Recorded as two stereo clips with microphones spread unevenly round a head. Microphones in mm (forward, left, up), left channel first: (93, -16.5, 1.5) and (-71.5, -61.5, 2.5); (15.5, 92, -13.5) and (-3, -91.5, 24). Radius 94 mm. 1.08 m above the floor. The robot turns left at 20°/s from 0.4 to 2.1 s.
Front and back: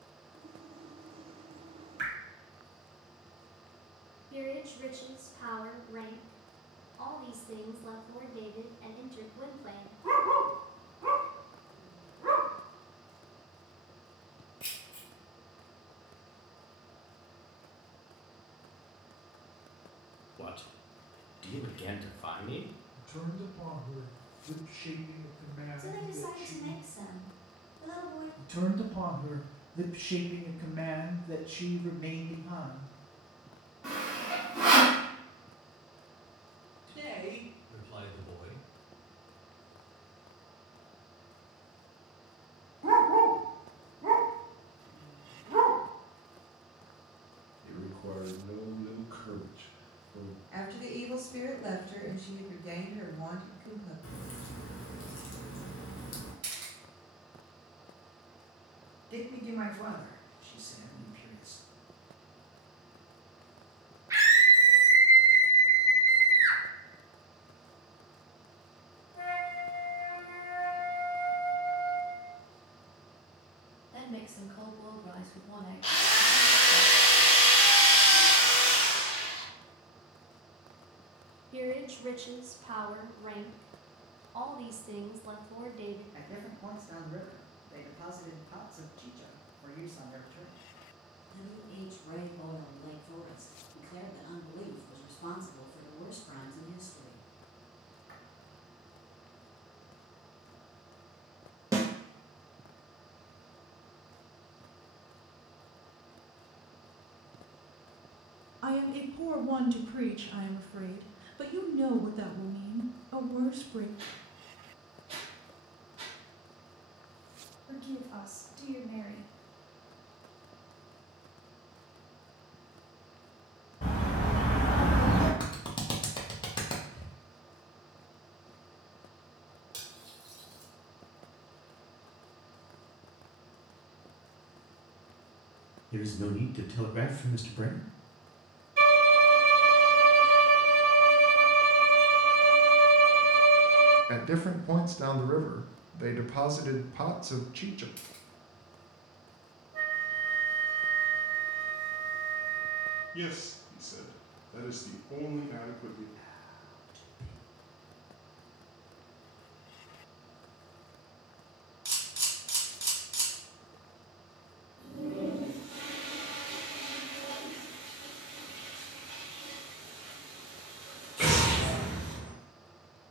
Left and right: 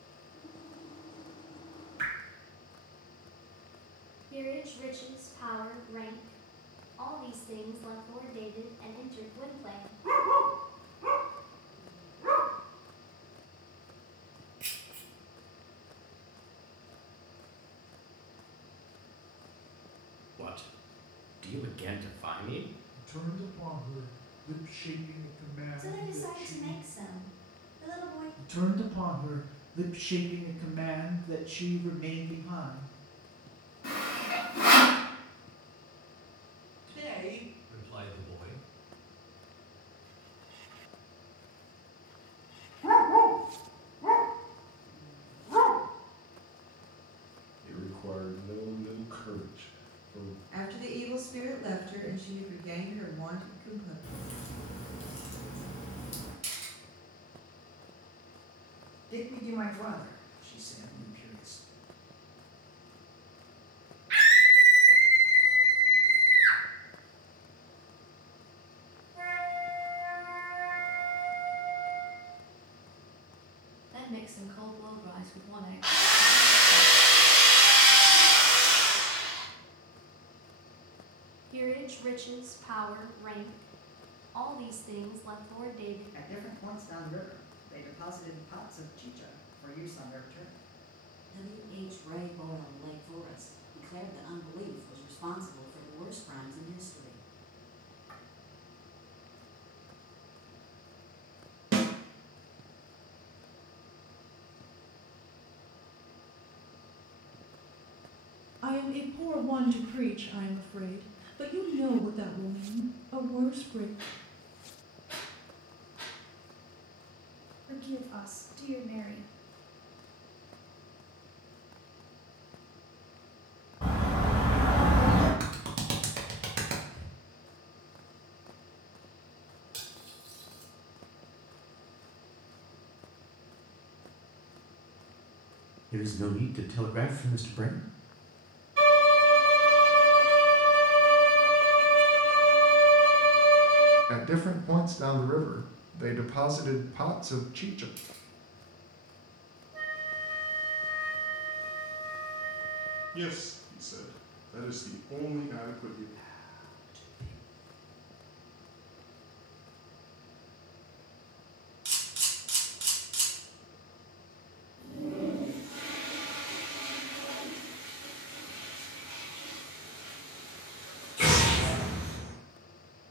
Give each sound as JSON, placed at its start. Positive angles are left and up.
{"t": 2.0, "sound": "dripping", "azimuth_deg": -140, "distance_m": 1.1}
{"t": 4.3, "sound": "a woman speaking", "azimuth_deg": 170, "distance_m": 1.4}
{"t": 10.0, "sound": "a dog barking", "azimuth_deg": -95, "distance_m": 1.5}
{"t": 14.6, "sound": "keys jangling", "azimuth_deg": -50, "distance_m": 1.0}
{"t": 20.4, "sound": "a man speaking", "azimuth_deg": -45, "distance_m": 0.6}
{"t": 22.9, "sound": "a man speaking", "azimuth_deg": 100, "distance_m": 0.9}
{"t": 25.8, "sound": "a woman speaking", "azimuth_deg": -55, "distance_m": 1.0}
{"t": 28.4, "sound": "a man speaking", "azimuth_deg": -100, "distance_m": 1.6}
{"t": 33.8, "sound": "sawing", "azimuth_deg": 110, "distance_m": 0.7}
{"t": 36.9, "sound": "a man speaking", "azimuth_deg": -100, "distance_m": 1.1}
{"t": 42.8, "sound": "a dog barking", "azimuth_deg": 155, "distance_m": 0.6}
{"t": 47.6, "sound": "a man speaking", "azimuth_deg": 165, "distance_m": 1.4}
{"t": 50.5, "sound": "a woman speaking", "azimuth_deg": -90, "distance_m": 1.3}
{"t": 54.0, "sound": "a crack", "azimuth_deg": 35, "distance_m": 0.6}
{"t": 56.4, "sound": "a camera shutter", "azimuth_deg": -155, "distance_m": 1.1}
{"t": 59.1, "sound": "a man speaking", "azimuth_deg": 155, "distance_m": 1.0}
{"t": 64.1, "sound": "a scream", "azimuth_deg": -100, "distance_m": 0.7}
{"t": 69.2, "sound": "a flute", "azimuth_deg": -40, "distance_m": 1.0}
{"t": 73.9, "sound": "a woman speaking", "azimuth_deg": -40, "distance_m": 1.3}
{"t": 75.8, "sound": "a drill", "azimuth_deg": 10, "distance_m": 0.6}
{"t": 81.5, "sound": "a woman speaking", "azimuth_deg": -110, "distance_m": 0.5}
{"t": 86.1, "sound": "a man speaking", "azimuth_deg": 125, "distance_m": 0.7}
{"t": 91.3, "sound": "a woman speaking", "azimuth_deg": -25, "distance_m": 1.3}
{"t": 98.1, "sound": "footsteps", "azimuth_deg": -175, "distance_m": 1.6}
{"t": 101.7, "sound": "a snare drum", "azimuth_deg": -95, "distance_m": 0.6}
{"t": 108.6, "sound": "a woman speaking", "azimuth_deg": -150, "distance_m": 0.5}
{"t": 114.0, "sound": "a whoosh", "azimuth_deg": 180, "distance_m": 0.6}
{"t": 117.7, "sound": "a woman speaking", "azimuth_deg": -110, "distance_m": 0.7}
{"t": 123.8, "sound": "a bird", "azimuth_deg": 20, "distance_m": 0.9}
{"t": 125.4, "sound": "a clap", "azimuth_deg": -50, "distance_m": 0.6}
{"t": 126.9, "sound": "breathing", "azimuth_deg": -125, "distance_m": 0.8}
{"t": 129.7, "sound": "cutlery clinking", "azimuth_deg": -95, "distance_m": 0.8}
{"t": 135.9, "sound": "a man speaking", "azimuth_deg": 30, "distance_m": 0.6}
{"t": 138.8, "sound": "a violin", "azimuth_deg": -125, "distance_m": 1.0}
{"t": 144.1, "sound": "a man speaking", "azimuth_deg": -135, "distance_m": 0.5}
{"t": 148.0, "sound": "a camera shutter", "azimuth_deg": -70, "distance_m": 0.7}
{"t": 149.7, "sound": "a flute", "azimuth_deg": -165, "distance_m": 1.2}
{"t": 153.1, "sound": "a man speaking", "azimuth_deg": -35, "distance_m": 1.3}
{"t": 156.2, "sound": "whispering", "azimuth_deg": -120, "distance_m": 0.8}
{"t": 161.8, "sound": "a camera shutter", "azimuth_deg": -95, "distance_m": 1.6}
{"t": 164.8, "sound": "a toilet flushing", "azimuth_deg": 180, "distance_m": 1.1}
{"t": 171.2, "sound": "an explosion", "azimuth_deg": 105, "distance_m": 0.8}